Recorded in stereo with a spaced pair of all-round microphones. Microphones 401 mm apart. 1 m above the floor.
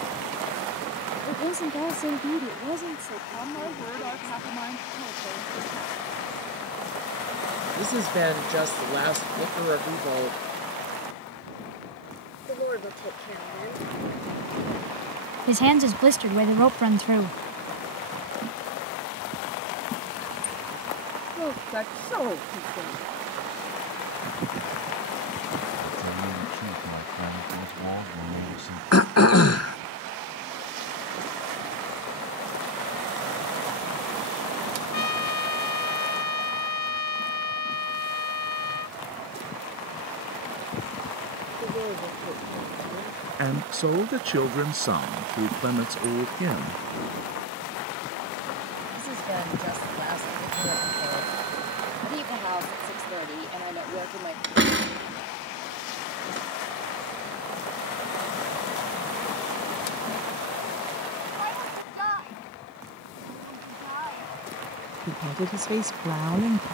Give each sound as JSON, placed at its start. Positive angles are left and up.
{"t": 1.3, "sound": "a woman speaking", "side_deg": 25}
{"t": 3.3, "sound": "a woman speaking", "side_deg": 10}
{"t": 7.8, "sound": "a woman speaking", "side_deg": -25}
{"t": 12.5, "sound": "a woman speaking", "side_deg": 30}
{"t": 15.5, "sound": "a woman speaking", "side_deg": -55}
{"t": 21.4, "sound": "a woman speaking", "side_deg": 5}
{"t": 25.8, "sound": "a man speaking", "side_deg": -85}
{"t": 28.9, "sound": "throat clearing", "side_deg": 40}
{"t": 34.9, "sound": "a trumpet", "side_deg": 45}
{"t": 41.6, "sound": "a woman speaking", "side_deg": -25}
{"t": 43.4, "sound": "a man speaking", "side_deg": -35}
{"t": 48.9, "sound": "a woman speaking", "side_deg": -20}
{"t": 50.5, "sound": "a bell", "side_deg": 75}
{"t": 52.0, "sound": "a woman speaking", "side_deg": -15}
{"t": 54.4, "sound": "a door slam", "side_deg": -30}
{"t": 61.4, "sound": "a shout", "side_deg": -80}
{"t": 65.1, "sound": "a woman speaking", "side_deg": -10}